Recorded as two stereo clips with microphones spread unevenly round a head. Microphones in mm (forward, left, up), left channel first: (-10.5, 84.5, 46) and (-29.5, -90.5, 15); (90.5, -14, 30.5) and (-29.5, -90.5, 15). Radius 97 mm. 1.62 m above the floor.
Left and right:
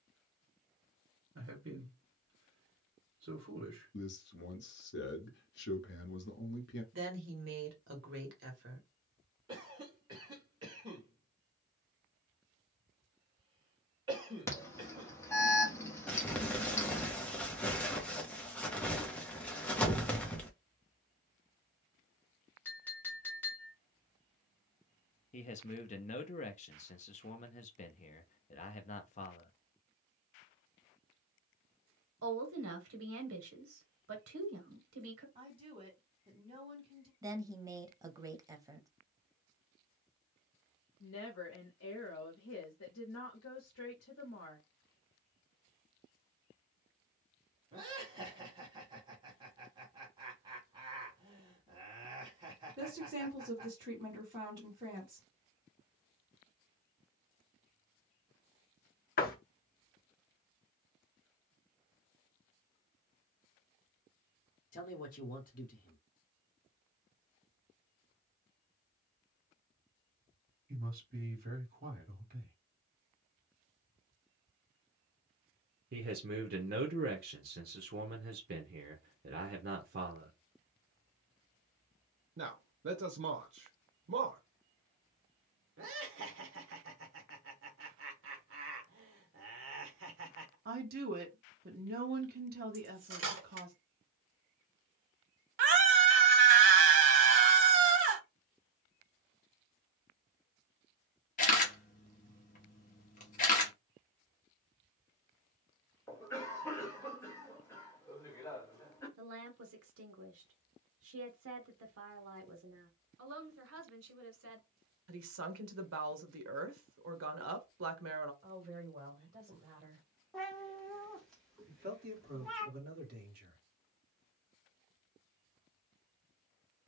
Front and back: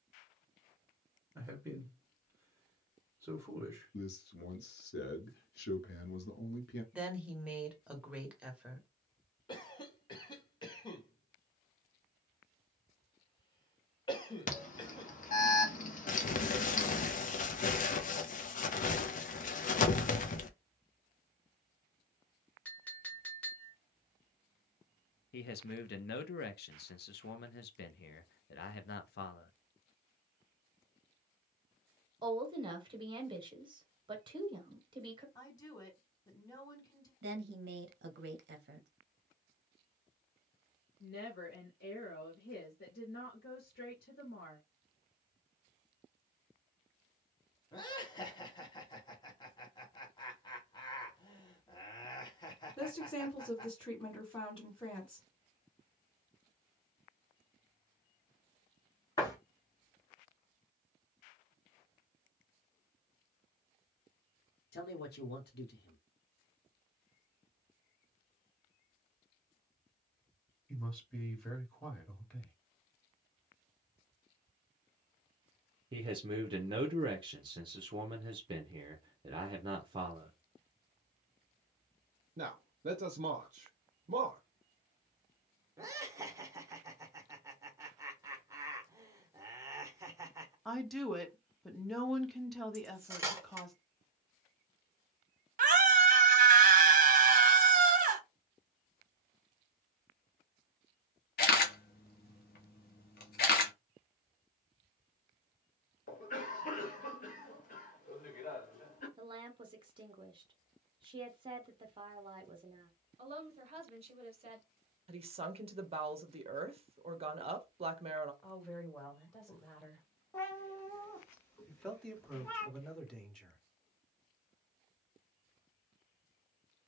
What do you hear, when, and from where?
1.4 s a man speaking: 70° right, 1.3 m
3.9 s a man speaking: 50° left, 0.8 m
6.9 s a woman speaking: 65° right, 1.4 m
9.5 s a cough: 25° right, 1.3 m
14.5 s an alarm: 5° left, 0.9 m
16.1 s crumpling: straight ahead, 0.5 m
22.6 s a clink: 75° left, 0.8 m
25.3 s a man speaking: 30° left, 0.5 m
32.2 s a woman speaking: 90° right, 1.4 m
35.4 s a woman speaking: 30° right, 1.7 m
37.2 s a woman speaking: 170° right, 0.5 m
41.0 s a woman speaking: 60° left, 0.9 m
47.7 s laughter: 30° right, 1.6 m
52.8 s a woman speaking: 25° right, 1.6 m
59.2 s a door slam: 95° left, 0.6 m
64.7 s a man speaking: 35° left, 1.1 m
70.7 s a man speaking: 50° right, 1.6 m
75.9 s a man speaking: 105° right, 0.6 m
82.4 s a man speaking: 115° right, 0.6 m
85.8 s laughter: 75° right, 1.3 m
90.7 s a woman speaking: 55° right, 1.0 m
92.7 s cutlery clinking: 75° right, 1.2 m
95.6 s a scream: 115° right, 0.8 m
101.4 s a camera shutter: 40° left, 0.8 m
106.1 s a cough: 10° left, 1.2 m
109.2 s a woman speaking: 90° right, 0.8 m
113.2 s a woman speaking: 100° right, 1.5 m
115.1 s a woman speaking: 95° right, 0.8 m
118.4 s a woman speaking: 40° right, 1.7 m
120.3 s a cat meowing: 25° left, 0.9 m
121.7 s a man speaking: 50° right, 1.5 m